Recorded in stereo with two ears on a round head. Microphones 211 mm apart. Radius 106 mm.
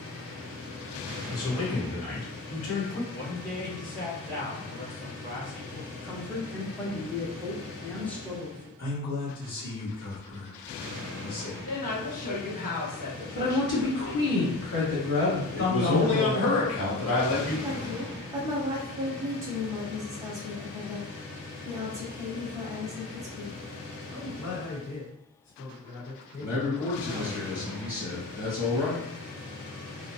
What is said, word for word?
was awakened tonight. He turned quick. One day he sat down and let some grassy comfort and played the hope and struggle. I am glad to see you, Cuthbert, he said. And I will show you how, said it. But I want to be queen, cried the grub. It was only on her account that I let you. Thank you. But my wife heard me doing what Missus Husband had. He also paid me for Anderson Crispy. I'm glad I did, spoke the rabbit. When I reported to Mister Edison, he said, that's all right.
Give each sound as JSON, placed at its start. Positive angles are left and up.
{"t": 1.3, "sound": "a man speaking", "side_deg": 60, "distance_m": 1.2}
{"t": 3.1, "sound": "a man speaking", "side_deg": 35, "distance_m": 1.5}
{"t": 5.9, "sound": "a woman speaking", "side_deg": 5, "distance_m": 0.6}
{"t": 8.8, "sound": "a man speaking", "side_deg": 40, "distance_m": 1.7}
{"t": 11.7, "sound": "a woman speaking", "side_deg": 35, "distance_m": 1.2}
{"t": 13.3, "sound": "a woman speaking", "side_deg": 40, "distance_m": 1.7}
{"t": 15.5, "sound": "a man speaking", "side_deg": 65, "distance_m": 1.7}
{"t": 17.6, "sound": "a woman speaking", "side_deg": -15, "distance_m": 0.7}
{"t": 24.1, "sound": "a man speaking", "side_deg": 85, "distance_m": 1.3}
{"t": 26.4, "sound": "a man speaking", "side_deg": 20, "distance_m": 1.6}